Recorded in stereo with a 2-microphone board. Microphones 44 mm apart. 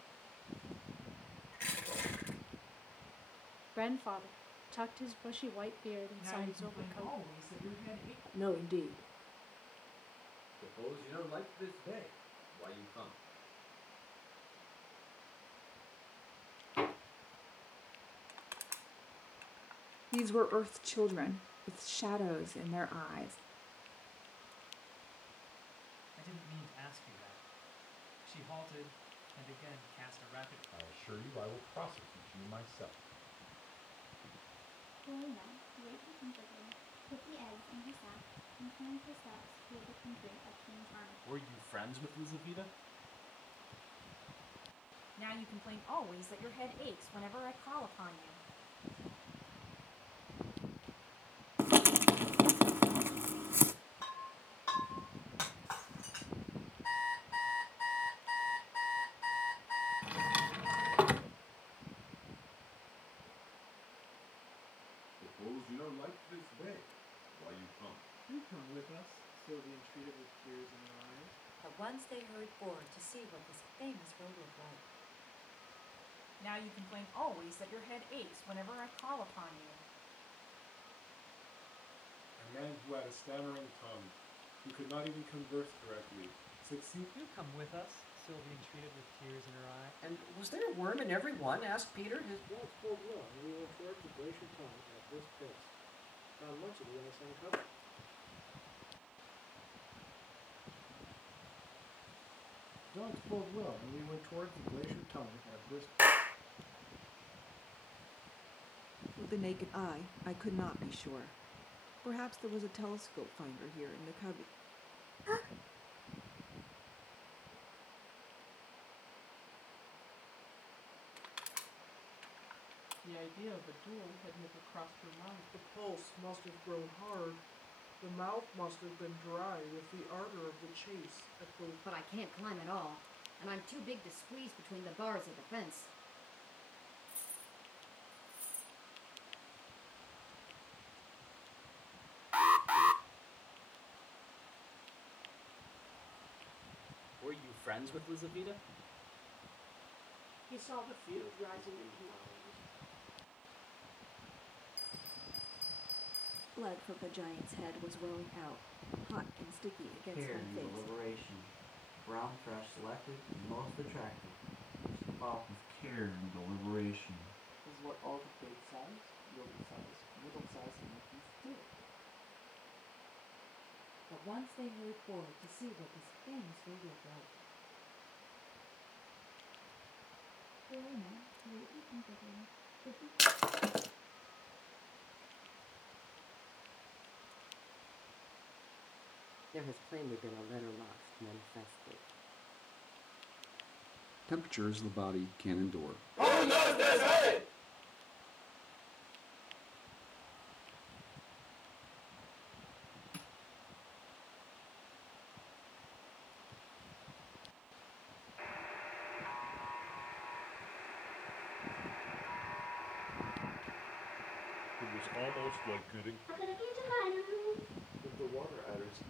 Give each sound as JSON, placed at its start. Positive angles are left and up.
{"t": 1.5, "sound": "crushing", "side_deg": 60, "distance_m": 5.5}
{"t": 3.8, "sound": "a woman speaking", "side_deg": -25, "distance_m": 1.0}
{"t": 6.2, "sound": "a woman speaking", "side_deg": 30, "distance_m": 5.5}
{"t": 8.2, "sound": "a woman speaking", "side_deg": 5, "distance_m": 1.0}
{"t": 10.6, "sound": "a man speaking", "side_deg": 35, "distance_m": 6.0}
{"t": 16.8, "sound": "hammering", "side_deg": 40, "distance_m": 3.5}
{"t": 18.3, "sound": "crushing", "side_deg": -85, "distance_m": 0.8}
{"t": 20.1, "sound": "a woman speaking", "side_deg": 5, "distance_m": 0.8}
{"t": 26.2, "sound": "a man speaking", "side_deg": 25, "distance_m": 4.0}
{"t": 30.7, "sound": "a man speaking", "side_deg": 35, "distance_m": 2.5}
{"t": 35.1, "sound": "a woman speaking", "side_deg": 75, "distance_m": 6.5}
{"t": 41.2, "sound": "a man speaking", "side_deg": 55, "distance_m": 3.0}
{"t": 45.2, "sound": "a woman speaking", "side_deg": 70, "distance_m": 2.5}
{"t": 51.6, "sound": "writing", "side_deg": -65, "distance_m": 0.7}
{"t": 54.0, "sound": "breaking glass", "side_deg": 70, "distance_m": 7.0}
{"t": 56.8, "sound": "an alarm clock", "side_deg": 70, "distance_m": 9.5}
{"t": 60.0, "sound": "a drawer", "side_deg": -35, "distance_m": 0.9}
{"t": 65.2, "sound": "a man speaking", "side_deg": 80, "distance_m": 6.5}
{"t": 68.3, "sound": "a man speaking", "side_deg": 40, "distance_m": 6.0}
{"t": 71.6, "sound": "a woman speaking", "side_deg": 45, "distance_m": 2.5}
{"t": 76.4, "sound": "a woman speaking", "side_deg": 60, "distance_m": 2.5}
{"t": 82.4, "sound": "a man speaking", "side_deg": 55, "distance_m": 5.5}
{"t": 87.2, "sound": "a man speaking", "side_deg": -25, "distance_m": 1.2}
{"t": 90.0, "sound": "a man speaking", "side_deg": 55, "distance_m": 3.0}
{"t": 92.5, "sound": "a man speaking", "side_deg": 75, "distance_m": 7.0}
{"t": 97.5, "sound": "a clap", "side_deg": 70, "distance_m": 2.0}
{"t": 102.9, "sound": "a man speaking", "side_deg": 40, "distance_m": 4.0}
{"t": 106.0, "sound": "a clap", "side_deg": -45, "distance_m": 1.1}
{"t": 109.2, "sound": "a woman speaking", "side_deg": 5, "distance_m": 0.7}
{"t": 115.3, "sound": "a gasp", "side_deg": -50, "distance_m": 0.7}
{"t": 121.2, "sound": "crushing", "side_deg": -20, "distance_m": 1.7}
{"t": 123.0, "sound": "a woman speaking", "side_deg": 70, "distance_m": 4.0}
{"t": 125.5, "sound": "a woman speaking", "side_deg": 65, "distance_m": 5.0}
{"t": 131.8, "sound": "a woman speaking", "side_deg": 55, "distance_m": 5.5}
{"t": 137.1, "sound": "keys jangling", "side_deg": -30, "distance_m": 1.3}
{"t": 142.3, "sound": "an alarm", "side_deg": -35, "distance_m": 0.8}
{"t": 147.2, "sound": "a man speaking", "side_deg": -25, "distance_m": 1.5}
{"t": 150.5, "sound": "a woman speaking", "side_deg": 50, "distance_m": 8.0}
{"t": 154.8, "sound": "a bell", "side_deg": -45, "distance_m": 0.7}
{"t": 156.6, "sound": "a woman speaking", "side_deg": -20, "distance_m": 0.8}
{"t": 159.8, "sound": "a man speaking", "side_deg": 55, "distance_m": 4.5}
{"t": 165.5, "sound": "a man speaking", "side_deg": 50, "distance_m": 5.0}
{"t": 167.7, "sound": "a woman speaking", "side_deg": 55, "distance_m": 9.5}
{"t": 174.1, "sound": "a woman speaking", "side_deg": 30, "distance_m": 8.5}
{"t": 180.7, "sound": "a woman speaking", "side_deg": 60, "distance_m": 6.0}
{"t": 183.2, "sound": "breaking glass", "side_deg": 5, "distance_m": 0.9}
{"t": 189.5, "sound": "a woman speaking", "side_deg": -35, "distance_m": 0.8}
{"t": 194.3, "sound": "a man speaking", "side_deg": -5, "distance_m": 0.9}
{"t": 196.2, "sound": "a shout", "side_deg": 0, "distance_m": 2.0}
{"t": 203.1, "sound": "tapping", "side_deg": 40, "distance_m": 5.5}
{"t": 208.4, "sound": "a buzzer", "side_deg": 40, "distance_m": 2.0}
{"t": 214.8, "sound": "a man speaking", "side_deg": 50, "distance_m": 1.4}
{"t": 216.3, "sound": "singing", "side_deg": 35, "distance_m": 3.5}
{"t": 218.0, "sound": "a man speaking", "side_deg": 45, "distance_m": 8.0}